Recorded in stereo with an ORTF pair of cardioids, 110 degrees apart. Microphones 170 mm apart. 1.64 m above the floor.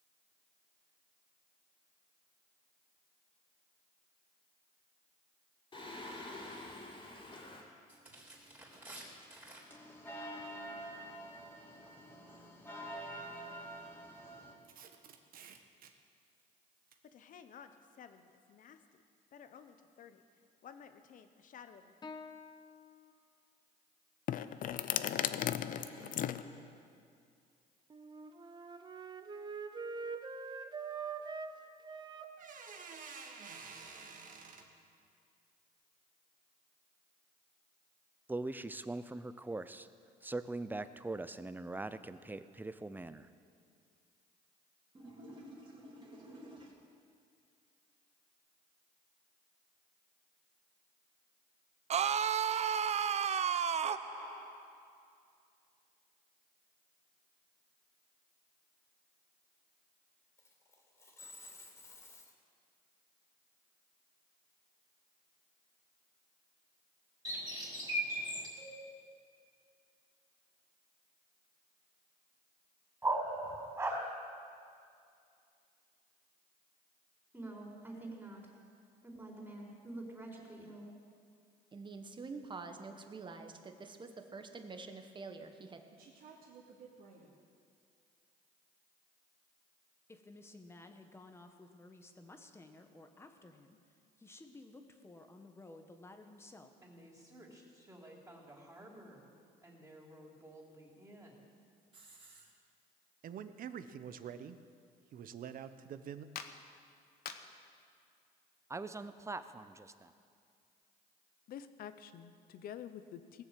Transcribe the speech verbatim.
But to hang on to seventy is nasty. Better only to thirty. One might retain a shadow of it. Slowly she swung from her course, circling back toward us in an erratic and pitiful manner. No, I think not, replied the man, who looked wretchedly ill. In the ensuing pause, Noakes realized that this was the first admission of failure he had... She tried to look a bit brighter. If the missing man had gone off with Maurice the Mustanger, or after him, he should be looked for on the road, the latter himself. And they searched till they found a harbor, and there rode boldly in. And when everything was ready, he was led out to the vim... I was on the platform just then. This action, together with the teeth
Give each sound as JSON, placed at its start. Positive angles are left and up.
{"t": 5.7, "sound": "singing", "azimuth_deg": 30, "distance_m": 3.0}
{"t": 7.9, "sound": "tearing paper", "azimuth_deg": -10, "distance_m": 4.0}
{"t": 9.7, "sound": "a bell", "azimuth_deg": 15, "distance_m": 2.5}
{"t": 14.6, "sound": "tape being pulled", "azimuth_deg": -60, "distance_m": 1.2}
{"t": 17.0, "sound": "a woman speaking", "azimuth_deg": 50, "distance_m": 1.0}
{"t": 22.0, "sound": "a guitar", "azimuth_deg": 25, "distance_m": 1.0}
{"t": 24.3, "sound": "dripping", "azimuth_deg": 55, "distance_m": 0.6}
{"t": 27.9, "sound": "a flute", "azimuth_deg": -25, "distance_m": 0.8}
{"t": 32.4, "sound": "a squeak", "azimuth_deg": -55, "distance_m": 1.5}
{"t": 38.3, "sound": "a man speaking", "azimuth_deg": -10, "distance_m": 0.5}
{"t": 45.0, "sound": "a splash", "azimuth_deg": -25, "distance_m": 3.0}
{"t": 51.9, "sound": "a scream", "azimuth_deg": -40, "distance_m": 0.7}
{"t": 60.4, "sound": "a dropped coin", "azimuth_deg": 15, "distance_m": 3.0}
{"t": 67.2, "sound": "a bird", "azimuth_deg": -20, "distance_m": 4.0}
{"t": 68.6, "sound": "a cowbell", "azimuth_deg": -10, "distance_m": 4.5}
{"t": 73.0, "sound": "a dog barking", "azimuth_deg": -15, "distance_m": 4.5}
{"t": 77.3, "sound": "a woman speaking", "azimuth_deg": -15, "distance_m": 4.5}
{"t": 81.7, "sound": "a woman speaking", "azimuth_deg": -25, "distance_m": 1.2}
{"t": 85.9, "sound": "a woman speaking", "azimuth_deg": -65, "distance_m": 2.5}
{"t": 90.1, "sound": "a woman speaking", "azimuth_deg": 15, "distance_m": 1.3}
{"t": 96.8, "sound": "a woman speaking", "azimuth_deg": -20, "distance_m": 4.0}
{"t": 101.9, "sound": "a hiss", "azimuth_deg": -30, "distance_m": 3.0}
{"t": 103.2, "sound": "a man speaking", "azimuth_deg": -55, "distance_m": 0.8}
{"t": 106.3, "sound": "a clap", "azimuth_deg": 65, "distance_m": 0.9}
{"t": 108.7, "sound": "a man speaking", "azimuth_deg": -15, "distance_m": 0.7}
{"t": 111.5, "sound": "a woman speaking", "azimuth_deg": 60, "distance_m": 0.8}